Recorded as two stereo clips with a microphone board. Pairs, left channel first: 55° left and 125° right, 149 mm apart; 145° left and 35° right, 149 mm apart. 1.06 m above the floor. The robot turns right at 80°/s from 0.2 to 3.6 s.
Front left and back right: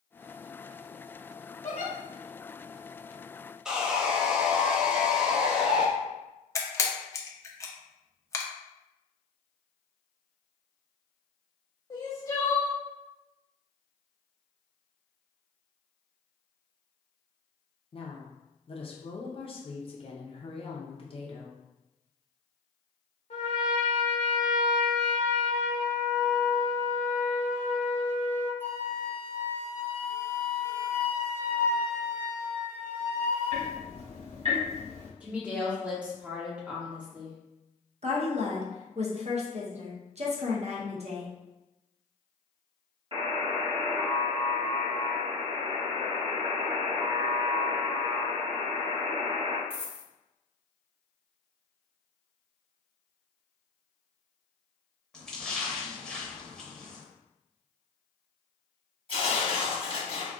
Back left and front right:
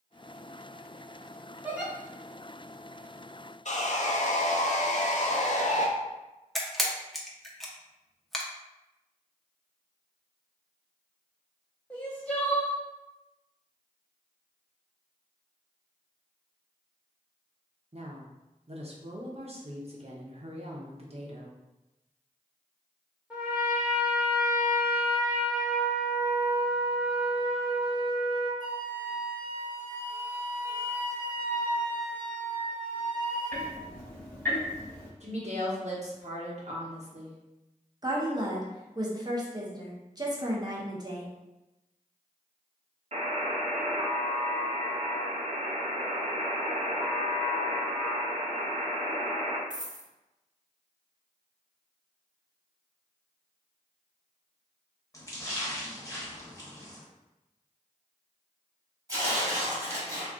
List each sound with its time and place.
1.6 s a giggle: 35° left, 1.2 m; by 1.9 s 55° left, 1.2 m
3.6 s sawing: 155° left, 0.5 m
6.5 s a camera shutter: 55° left, 0.5 m
11.9 s crying: 80° left, 0.9 m
17.9 s a woman speaking: 10° left, 0.6 m
23.3 s a trumpet: 45° left, 0.9 m
28.6 s a flute: 130° left, 0.6 m
33.5 s ticking: 140° right, 1.3 m
35.2 s a woman speaking: 45° right, 0.9 m
38.0 s a woman speaking: 90° right, 0.7 m
43.1 s a buzzer: 70° right, 0.7 m
49.7 s a dropped coin: 20° right, 0.6 m
55.1 s a splash: 135° left, 0.8 m
59.1 s tearing paper: 25° left, 1.1 m